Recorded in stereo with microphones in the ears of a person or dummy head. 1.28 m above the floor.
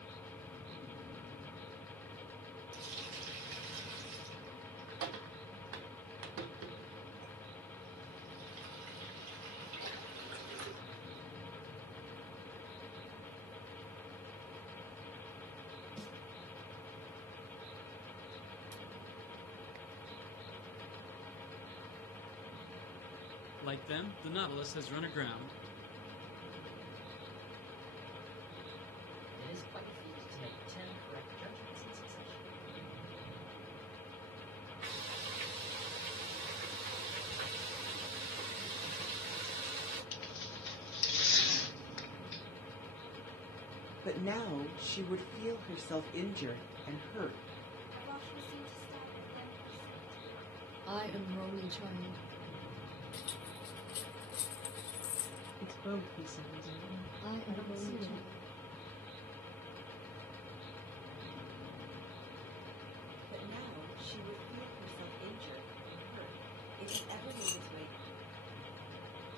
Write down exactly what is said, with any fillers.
Like them, the Nautilus has run aground. It is quite a feat to make ten correct judgments in succession. But now she would feel herself injured and hurt. I am wrong, child. It's both, he said. I am wrong, child. But now she would feel herself injured and hurt. If he ever made his way.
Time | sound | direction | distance
2.7 | a running tap | 65° right (ahead or behind) | 1.0 m
9.7 | a splash | 80° right | 3 m
16.0 | a snare drum | 5° right (ahead or behind) | 0.6 m
18.7 | a ringtone | 70° right (ahead or behind) | 1.7 m
23.6 | a man speaking | 60° left (ahead or behind) | 0.5 m
29.3 | a man speaking | 5° right (ahead or behind) | 2.5 m
34.8 | frying | 35° right (ahead or behind) | 1.2 m
40.1 | tearing paper | 60° left (ahead or behind) | 0.9 m
44.0 | a woman speaking | 15° left (ahead or behind) | 0.8 m
47.9 | a woman speaking | 70° left (ahead or behind) | 1.4 m
50.9 | a woman speaking | 10° right (ahead or behind) | 0.9 m
53.1 | keys jangling | 45° left (ahead or behind) | 0.5 m
55.6 | a woman speaking | 10° left (ahead or behind) | 0.7 m
57.2 | a woman speaking | 15° left (ahead or behind) | 0.6 m
63.3 | a woman speaking | 25° right (ahead or behind) | 1.2 m
66.9 | cutlery clinking | 20° left (ahead or behind) | 0.5 m